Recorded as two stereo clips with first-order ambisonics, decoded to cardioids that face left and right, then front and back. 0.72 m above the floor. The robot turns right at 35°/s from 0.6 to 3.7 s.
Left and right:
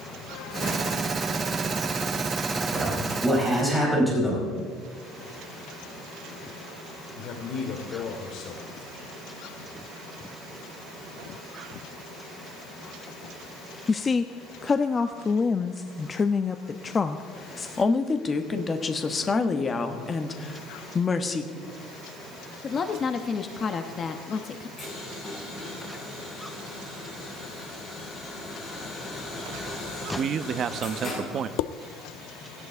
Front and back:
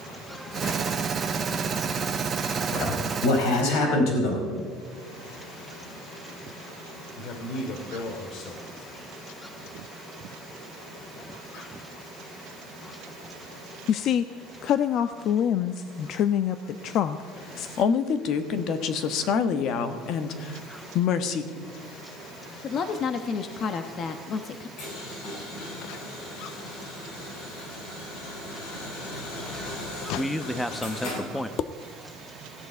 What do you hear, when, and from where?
2.7 s a man speaking: 30° right, 5.5 m; by 4.5 s 5° left, 5.5 m
7.2 s a man speaking: 45° left, 2 m
13.9 s a woman speaking: 25° left, 0.6 m
17.8 s a woman speaking: 20° left, 1.2 m
22.6 s a woman speaking: 35° left, 0.9 m
24.8 s boiling: 20° left, 8 m
30.1 s a man speaking: 80° right, 0.7 m
31.6 s dishes clattering: 60° left, 0.6 m